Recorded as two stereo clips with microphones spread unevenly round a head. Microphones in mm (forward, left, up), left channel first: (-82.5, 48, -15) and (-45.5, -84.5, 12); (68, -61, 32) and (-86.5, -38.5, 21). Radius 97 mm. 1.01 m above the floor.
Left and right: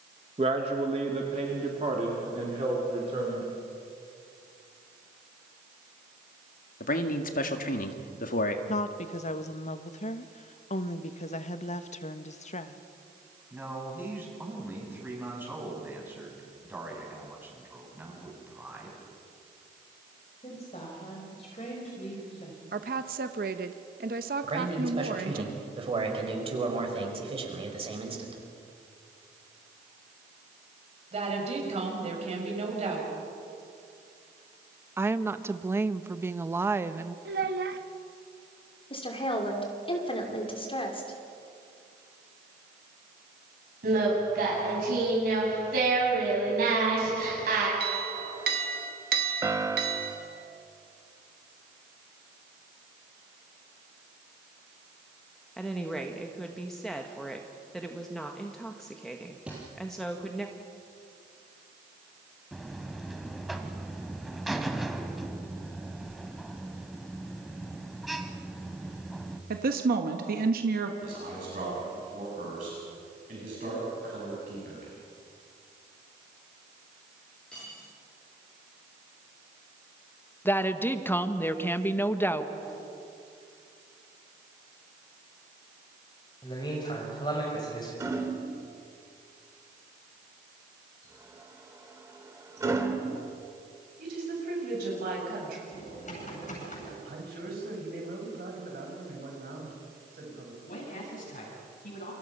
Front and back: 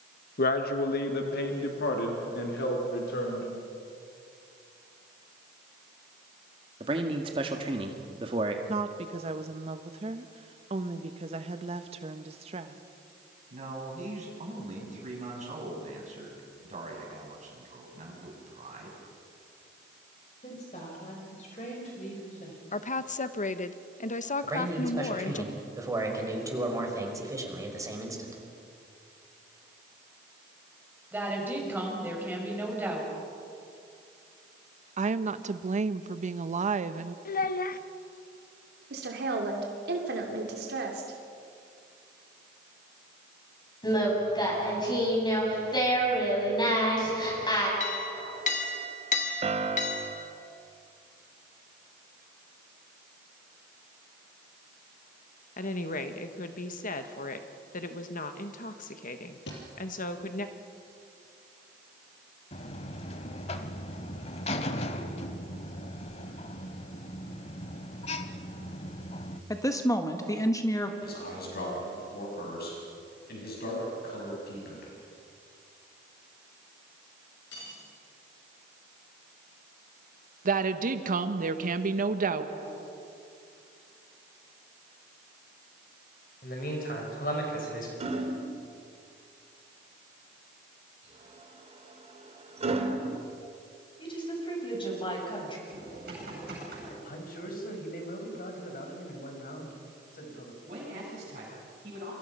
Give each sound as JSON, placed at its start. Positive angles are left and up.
{"t": 0.4, "sound": "a man speaking", "azimuth_deg": -15, "distance_m": 1.3}
{"t": 6.8, "sound": "a man speaking", "azimuth_deg": 110, "distance_m": 1.8}
{"t": 8.7, "sound": "a woman speaking", "azimuth_deg": 120, "distance_m": 1.1}
{"t": 13.5, "sound": "a man speaking", "azimuth_deg": -150, "distance_m": 6.5}
{"t": 20.4, "sound": "a woman speaking", "azimuth_deg": 45, "distance_m": 5.5}
{"t": 22.7, "sound": "a woman speaking", "azimuth_deg": -40, "distance_m": 1.1}
{"t": 24.4, "sound": "a man speaking", "azimuth_deg": -120, "distance_m": 5.0}
{"t": 31.1, "sound": "a woman speaking", "azimuth_deg": -110, "distance_m": 6.5}
{"t": 35.0, "sound": "a woman speaking", "azimuth_deg": -150, "distance_m": 0.8}
{"t": 37.2, "sound": "a child speaking", "azimuth_deg": -35, "distance_m": 1.2}
{"t": 38.9, "sound": "a woman speaking", "azimuth_deg": 155, "distance_m": 2.5}
{"t": 43.8, "sound": "singing", "azimuth_deg": -70, "distance_m": 8.0}
{"t": 47.8, "sound": "a clink", "azimuth_deg": -45, "distance_m": 2.5}
{"t": 49.4, "sound": "a piano", "azimuth_deg": -145, "distance_m": 1.3}
{"t": 55.6, "sound": "a woman speaking", "azimuth_deg": 25, "distance_m": 1.4}
{"t": 59.5, "sound": "a thud", "azimuth_deg": 5, "distance_m": 4.0}
{"t": 62.5, "sound": "a buzzer", "azimuth_deg": 0, "distance_m": 1.0}
{"t": 69.5, "sound": "a woman speaking", "azimuth_deg": -80, "distance_m": 1.5}
{"t": 71.0, "sound": "a man speaking", "azimuth_deg": -25, "distance_m": 7.0}
{"t": 77.5, "sound": "cutlery clinking", "azimuth_deg": 20, "distance_m": 8.0}
{"t": 80.5, "sound": "a woman speaking", "azimuth_deg": 170, "distance_m": 1.3}
{"t": 86.4, "sound": "a man speaking", "azimuth_deg": 35, "distance_m": 5.5}
{"t": 88.0, "sound": "hammering", "azimuth_deg": -140, "distance_m": 2.5}
{"t": 94.0, "sound": "a woman speaking", "azimuth_deg": -65, "distance_m": 8.0}
{"t": 95.7, "sound": "typing on a keyboard", "azimuth_deg": 130, "distance_m": 9.5}
{"t": 97.0, "sound": "a man speaking", "azimuth_deg": -35, "distance_m": 5.0}
{"t": 100.6, "sound": "a man speaking", "azimuth_deg": 115, "distance_m": 9.0}